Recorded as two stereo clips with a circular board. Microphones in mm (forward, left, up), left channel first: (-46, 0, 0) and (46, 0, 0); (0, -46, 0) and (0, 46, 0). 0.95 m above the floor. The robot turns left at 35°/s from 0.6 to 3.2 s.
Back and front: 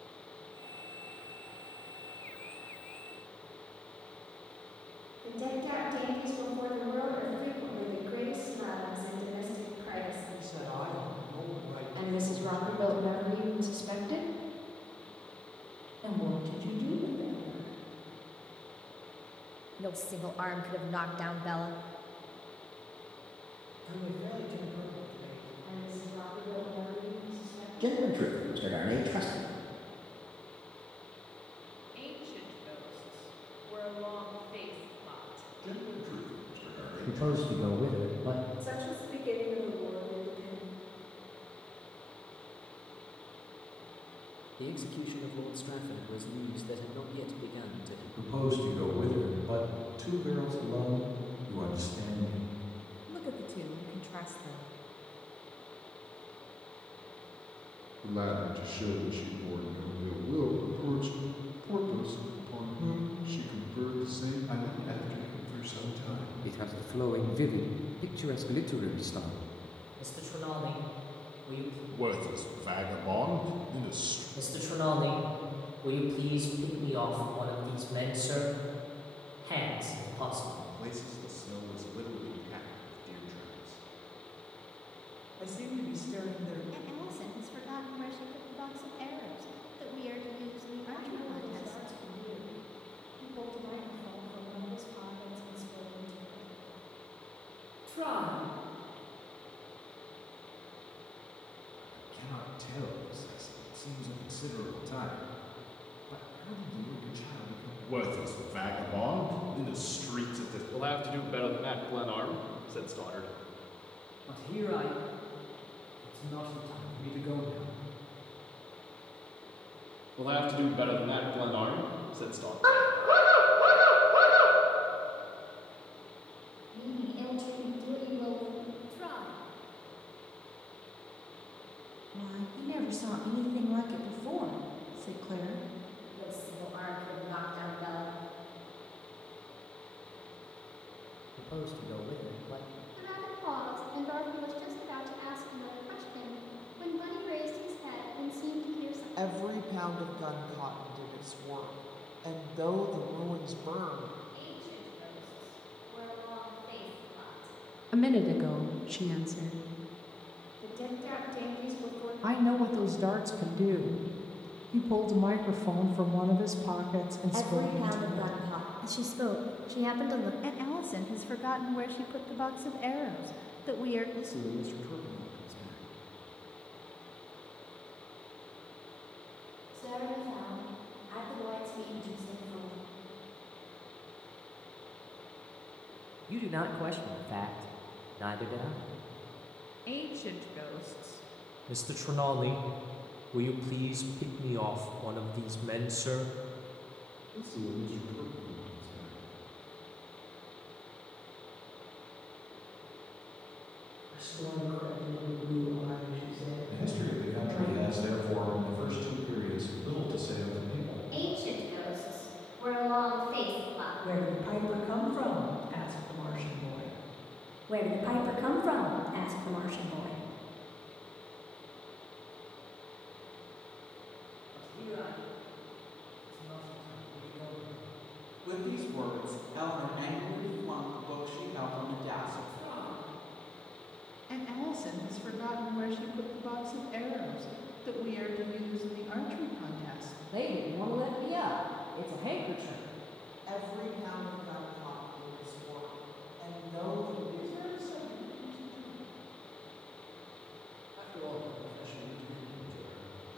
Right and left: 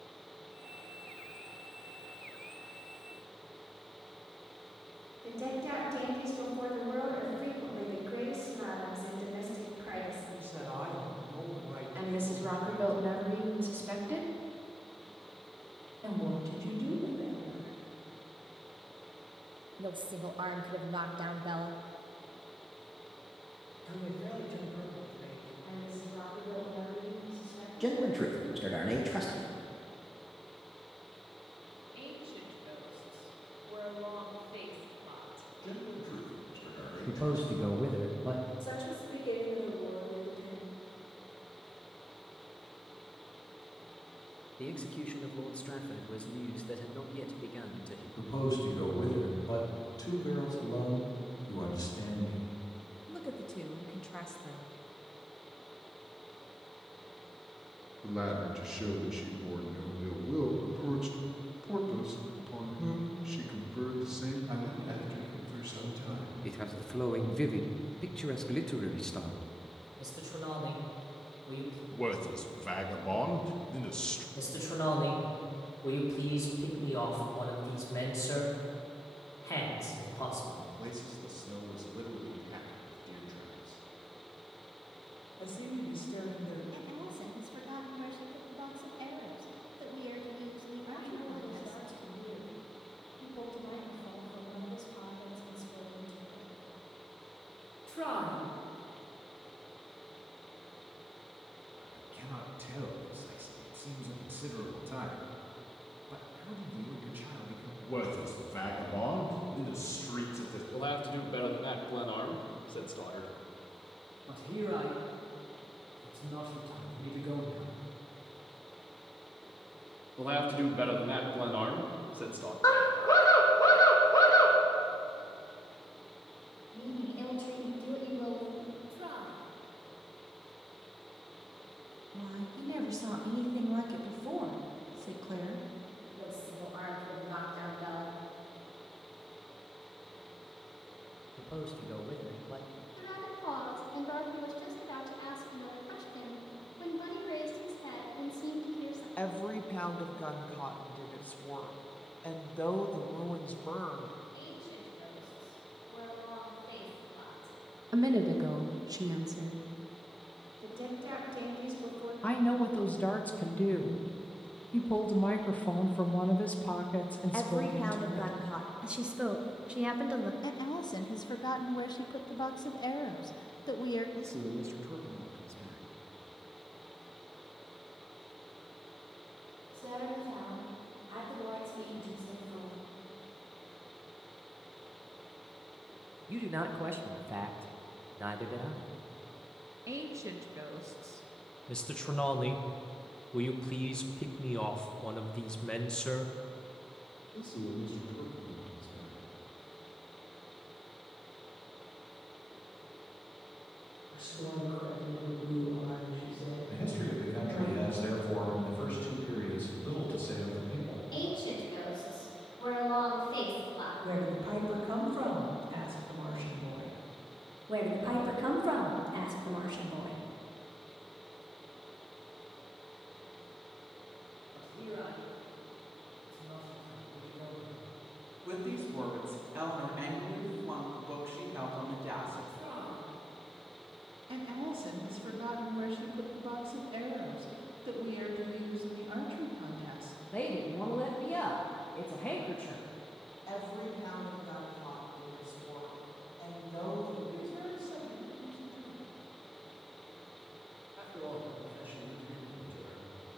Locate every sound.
5.2 s a woman speaking: 35° left, 2.5 m
10.3 s a man speaking: 25° left, 1.9 m
11.9 s a woman speaking: 25° left, 1.8 m
16.0 s a woman speaking: 40° left, 2.5 m
19.8 s a woman speaking: 95° left, 0.6 m
23.9 s a man speaking: 10° right, 2.5 m
25.6 s a woman speaking: 20° right, 3 m
27.8 s a man speaking: straight ahead, 0.8 m
31.9 s a woman speaking: 80° left, 1.8 m
35.6 s a man speaking: 45° right, 1.8 m
37.1 s a man speaking: 20° left, 0.8 m
38.6 s a woman speaking: 65° right, 3 m
44.6 s a man speaking: 165° right, 0.8 m
48.2 s a man speaking: 45° right, 2.0 m
53.1 s a woman speaking: 165° right, 0.7 m
58.0 s a man speaking: 5° left, 1.6 m
64.5 s a man speaking: 120° left, 2.5 m
66.4 s a man speaking: 170° right, 0.8 m
70.0 s a man speaking: 55° left, 1.5 m
71.9 s a man speaking: 10° right, 0.9 m
74.3 s a man speaking: 35° right, 2 m
80.6 s a man speaking: 55° left, 1.5 m
85.4 s a woman speaking: 80° right, 1.9 m
86.7 s a woman speaking: 85° left, 1.2 m
90.9 s a woman speaking: 45° right, 2 m
97.9 s a woman speaking: 10° right, 2.5 m
101.8 s a man speaking: 155° left, 1.5 m
107.8 s a man speaking: 90° right, 1.0 m
110.7 s a man speaking: 105° right, 1.0 m
114.3 s a man speaking: 105° left, 1.5 m
120.2 s a man speaking: 15° left, 1.4 m
122.6 s a scream: 40° right, 1.6 m
126.7 s a woman speaking: 20° right, 2.5 m
128.9 s a woman speaking: 95° left, 1.6 m
132.1 s a woman speaking: 50° left, 1.3 m
136.1 s a woman speaking: 50° left, 2.5 m
141.4 s a man speaking: 170° right, 1.0 m
143.0 s a woman speaking: 45° right, 1.6 m
149.2 s a woman speaking: 20° right, 0.8 m
154.3 s a woman speaking: 40° right, 3.5 m
157.9 s a woman speaking: 95° left, 0.8 m
160.6 s a woman speaking: 115° left, 2.5 m
162.2 s a woman speaking: 25° right, 0.8 m
167.3 s a woman speaking: 10° right, 0.6 m
168.8 s a woman speaking: 15° left, 0.8 m
170.4 s a woman speaking: 115° right, 0.6 m
174.2 s a man speaking: 130° left, 0.8 m
179.7 s a woman speaking: 70° left, 2.5 m
186.3 s a man speaking: 45° left, 0.7 m
189.9 s a woman speaking: 130° left, 0.7 m
191.7 s a man speaking: 15° right, 0.7 m
197.3 s a man speaking: 65° right, 2.5 m
204.1 s a woman speaking: 70° right, 3.5 m
206.7 s a man speaking: 20° right, 3.5 m
211.1 s a woman speaking: 55° right, 3.5 m
214.0 s a woman speaking: 105° left, 3 m
217.7 s a woman speaking: 55° left, 1.8 m
224.5 s a man speaking: 80° left, 2 m
228.4 s a woman speaking: 30° left, 2 m
232.5 s a woman speaking: 30° left, 3.5 m
234.3 s a woman speaking: 100° left, 1.6 m
240.3 s a woman speaking: 20° right, 0.9 m
243.5 s a woman speaking: 35° right, 4 m
247.3 s a man speaking: 50° left, 4 m
251.0 s a man speaking: 20° left, 2.5 m